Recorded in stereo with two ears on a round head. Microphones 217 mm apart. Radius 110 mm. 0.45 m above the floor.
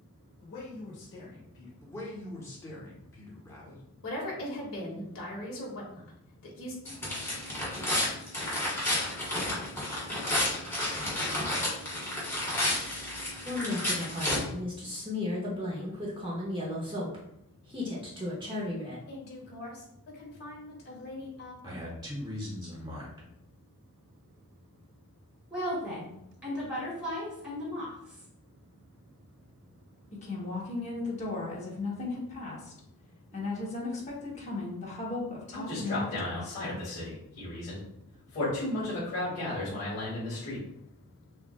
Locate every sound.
0.4 s a man speaking: 50° left (ahead or behind), 1.3 m
1.8 s a man speaking: 10° left (ahead or behind), 1.2 m
4.0 s a woman speaking: 60° left (ahead or behind), 1.5 m
6.8 s tearing paper: 10° left (ahead or behind), 1.5 m
13.4 s a woman speaking: 20° right (ahead or behind), 0.8 m
19.1 s a woman speaking: 45° left (ahead or behind), 1.7 m
21.6 s a man speaking: 15° right (ahead or behind), 1.1 m
25.5 s a woman speaking: 10° right (ahead or behind), 1.7 m
30.1 s a woman speaking: 30° left (ahead or behind), 1.1 m
35.5 s a man speaking: 45° left (ahead or behind), 2 m